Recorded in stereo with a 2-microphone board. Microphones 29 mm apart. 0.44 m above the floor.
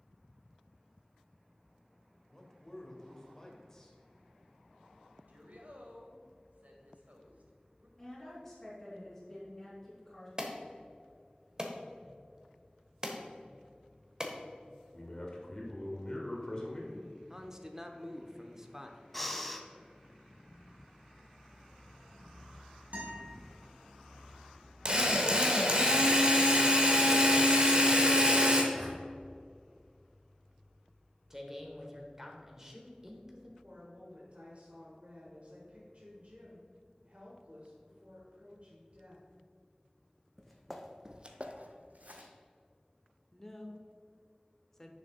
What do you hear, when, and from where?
2.3 s a man speaking: 20° left (ahead or behind), 1.6 m
5.3 s a woman speaking: 60° right (ahead or behind), 1.7 m
8.0 s a woman speaking: 10° left (ahead or behind), 3 m
10.4 s an alarm: 25° right (ahead or behind), 1.1 m
14.9 s a man speaking: 30° left (ahead or behind), 1.9 m
17.3 s a man speaking: 15° right (ahead or behind), 0.7 m
19.1 s breathing: 5° left (ahead or behind), 0.7 m
22.9 s a guitar: 70° right (ahead or behind), 3 m
24.9 s a drill: 35° right (ahead or behind), 1.2 m
28.7 s a whoosh: centre (ahead or behind), 1.8 m
31.3 s a man speaking: 15° right (ahead or behind), 1.3 m
33.6 s a woman speaking: 45° right (ahead or behind), 1.8 m
40.4 s footsteps: 10° left (ahead or behind), 1.4 m; by 42.3 s 65° right (ahead or behind), 1.4 m
43.3 s a woman speaking: 10° left (ahead or behind), 0.9 m